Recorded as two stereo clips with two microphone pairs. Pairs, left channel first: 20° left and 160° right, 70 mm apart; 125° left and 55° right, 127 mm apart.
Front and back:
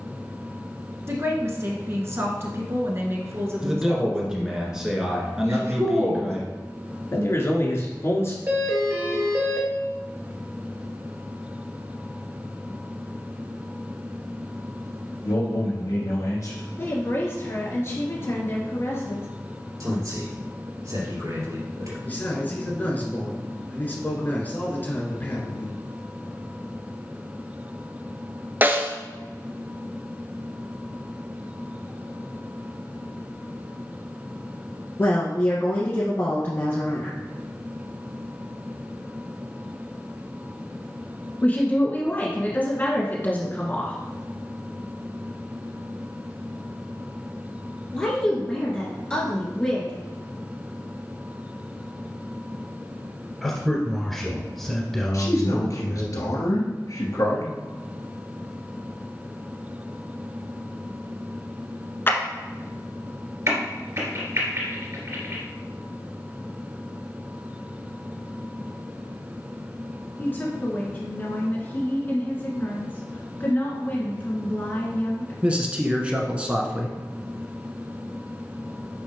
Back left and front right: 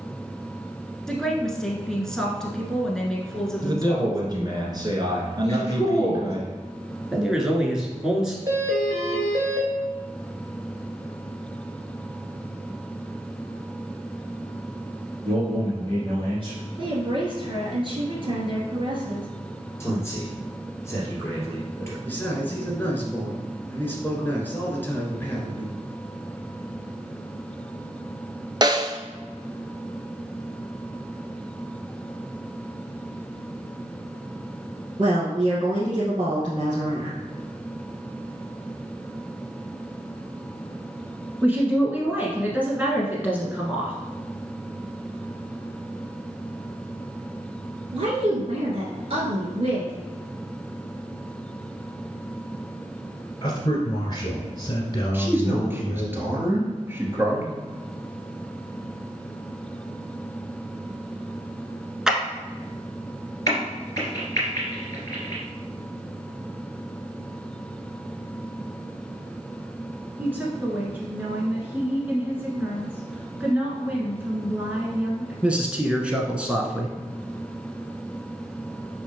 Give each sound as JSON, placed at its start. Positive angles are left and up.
{"t": 1.1, "sound": "a woman speaking", "azimuth_deg": -150, "distance_m": 1.3}
{"t": 3.6, "sound": "a man speaking", "azimuth_deg": -80, "distance_m": 1.9}
{"t": 5.4, "sound": "a woman speaking", "azimuth_deg": 180, "distance_m": 2.5}
{"t": 7.1, "sound": "a man speaking", "azimuth_deg": 30, "distance_m": 1.8}
{"t": 8.5, "sound": "a doorbell", "azimuth_deg": -110, "distance_m": 3.0}
{"t": 15.2, "sound": "a man speaking", "azimuth_deg": -10, "distance_m": 2.5}
{"t": 16.8, "sound": "a woman speaking", "azimuth_deg": -20, "distance_m": 2.5}
{"t": 19.8, "sound": "a man speaking", "azimuth_deg": -170, "distance_m": 3.0}
{"t": 22.1, "sound": "a man speaking", "azimuth_deg": 60, "distance_m": 1.9}
{"t": 28.6, "sound": "a snare drum", "azimuth_deg": -100, "distance_m": 0.7}
{"t": 35.0, "sound": "a woman speaking", "azimuth_deg": -15, "distance_m": 2.0}
{"t": 41.4, "sound": "a woman speaking", "azimuth_deg": 5, "distance_m": 1.3}
{"t": 47.9, "sound": "a woman speaking", "azimuth_deg": -55, "distance_m": 1.6}
{"t": 53.4, "sound": "a man speaking", "azimuth_deg": 105, "distance_m": 1.6}
{"t": 55.1, "sound": "a man speaking", "azimuth_deg": 15, "distance_m": 2.0}
{"t": 62.1, "sound": "a clap", "azimuth_deg": 25, "distance_m": 1.2}
{"t": 63.5, "sound": "a crack", "azimuth_deg": 175, "distance_m": 2.5}
{"t": 70.2, "sound": "a woman speaking", "azimuth_deg": 10, "distance_m": 1.4}
{"t": 75.4, "sound": "a man speaking", "azimuth_deg": -120, "distance_m": 1.1}